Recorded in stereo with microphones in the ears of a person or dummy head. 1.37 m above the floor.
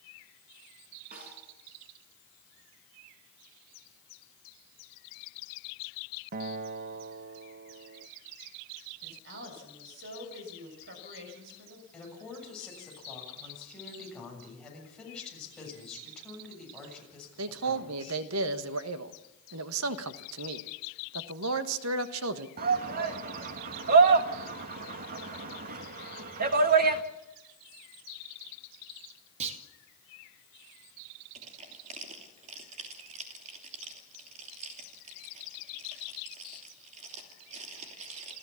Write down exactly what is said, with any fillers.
Miss Allison was so busy with preparations for the... At a quarter to six o'clock, Monsieur de Gondi, having finished his business, returned to the Archiepiscopal They told me they did as they were able, and it was some comfort to me that the Lord stirred up children. Oh! Hey, go away again.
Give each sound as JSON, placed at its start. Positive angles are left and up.
{"t": 1.1, "sound": "a snare drum", "side_deg": -50, "distance_m": 6.5}
{"t": 6.3, "sound": "a guitar", "side_deg": -45, "distance_m": 0.8}
{"t": 9.0, "sound": "a woman speaking", "side_deg": -60, "distance_m": 6.5}
{"t": 11.9, "sound": "a woman speaking", "side_deg": 5, "distance_m": 7.5}
{"t": 17.4, "sound": "a man speaking", "side_deg": -80, "distance_m": 1.4}
{"t": 22.6, "sound": "a shout", "side_deg": -50, "distance_m": 1.5}
{"t": 29.4, "sound": "a clunk", "side_deg": -35, "distance_m": 1.6}
{"t": 31.4, "sound": "crushing", "side_deg": -40, "distance_m": 3.0}